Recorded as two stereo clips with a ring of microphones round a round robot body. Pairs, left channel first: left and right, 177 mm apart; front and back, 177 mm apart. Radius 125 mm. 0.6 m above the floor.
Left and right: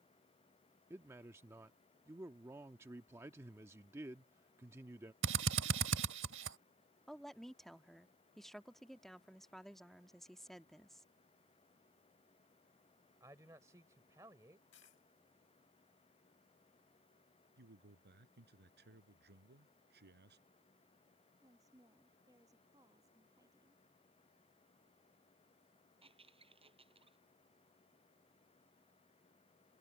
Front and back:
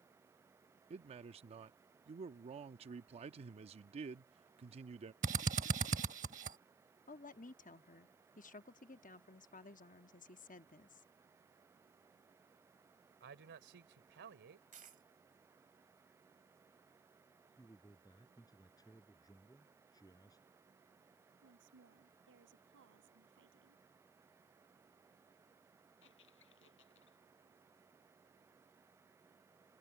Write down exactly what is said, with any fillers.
It matters not. You were wrong to reply to him as you did, continued Emma. Oh, let me tell her. He struggled to get down from his father's arms as he said this. I do not seek to palliate. You will go back into that terrible jungle? She asked. Once more, there is a pause in the fighting.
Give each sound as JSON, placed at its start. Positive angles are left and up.
{"t": 0.9, "sound": "a man speaking", "azimuth_deg": -160}
{"t": 5.2, "sound": "a drill", "azimuth_deg": -120}
{"t": 7.1, "sound": "a woman speaking", "azimuth_deg": 5}
{"t": 13.2, "sound": "a man speaking", "azimuth_deg": -165}
{"t": 14.7, "sound": "a dropped coin", "azimuth_deg": 135}
{"t": 17.6, "sound": "a man speaking", "azimuth_deg": -75}
{"t": 21.4, "sound": "a woman speaking", "azimuth_deg": -165}
{"t": 26.0, "sound": "a squeak", "azimuth_deg": -35}